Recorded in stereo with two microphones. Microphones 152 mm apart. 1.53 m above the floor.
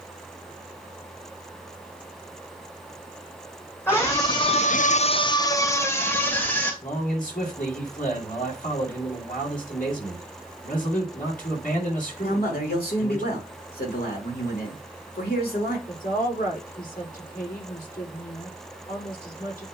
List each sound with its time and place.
3.9 s a scream: 15° left (ahead or behind), 1.3 m; by 6.7 s 10° left (ahead or behind), 2.5 m
6.8 s a man speaking: 60° left (ahead or behind), 5 m
12.2 s a man speaking: 80° left, 3 m
15.9 s a woman speaking: 60° left (ahead or behind), 4.5 m